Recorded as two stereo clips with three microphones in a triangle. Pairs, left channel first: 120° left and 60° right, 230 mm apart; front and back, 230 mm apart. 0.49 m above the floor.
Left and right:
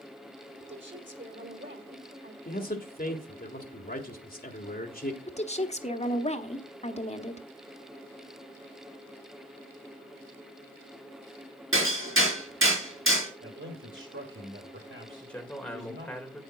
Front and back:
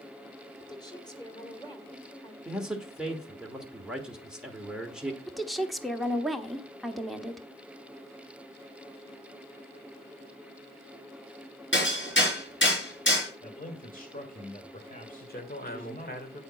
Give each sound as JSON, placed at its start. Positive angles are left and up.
{"t": 0.6, "sound": "a woman speaking", "azimuth_deg": -65, "distance_m": 2.0}
{"t": 2.5, "sound": "a man speaking", "azimuth_deg": 95, "distance_m": 1.4}
{"t": 5.3, "sound": "a woman speaking", "azimuth_deg": 90, "distance_m": 1.2}
{"t": 11.7, "sound": "hammering", "azimuth_deg": -35, "distance_m": 5.0}
{"t": 13.4, "sound": "a man speaking", "azimuth_deg": -50, "distance_m": 1.4}
{"t": 15.2, "sound": "a man speaking", "azimuth_deg": 35, "distance_m": 2.0}